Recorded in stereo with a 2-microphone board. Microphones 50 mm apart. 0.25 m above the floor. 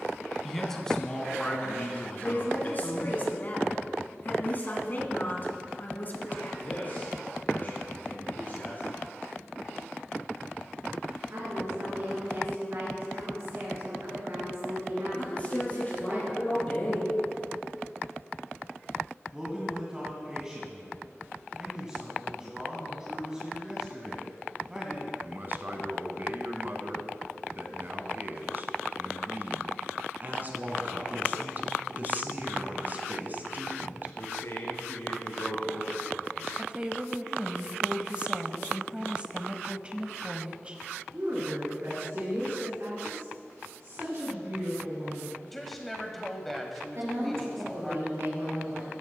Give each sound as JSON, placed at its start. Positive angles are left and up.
{"t": 0.4, "sound": "a man speaking", "side_deg": 5, "distance_m": 1.7}
{"t": 2.2, "sound": "a woman speaking", "side_deg": 35, "distance_m": 2.5}
{"t": 6.6, "sound": "a man speaking", "side_deg": 35, "distance_m": 4.5}
{"t": 11.3, "sound": "a woman speaking", "side_deg": -60, "distance_m": 3.5}
{"t": 15.2, "sound": "a man speaking", "side_deg": 30, "distance_m": 6.0}
{"t": 19.3, "sound": "a man speaking", "side_deg": -15, "distance_m": 2.0}
{"t": 25.2, "sound": "a man speaking", "side_deg": -40, "distance_m": 1.8}
{"t": 30.2, "sound": "a woman speaking", "side_deg": -40, "distance_m": 2.5}
{"t": 34.2, "sound": "a man speaking", "side_deg": 70, "distance_m": 4.5}
{"t": 36.6, "sound": "a woman speaking", "side_deg": -25, "distance_m": 1.1}
{"t": 41.1, "sound": "a woman speaking", "side_deg": -60, "distance_m": 3.5}
{"t": 45.4, "sound": "a woman speaking", "side_deg": 5, "distance_m": 1.2}
{"t": 47.0, "sound": "a woman speaking", "side_deg": -65, "distance_m": 5.0}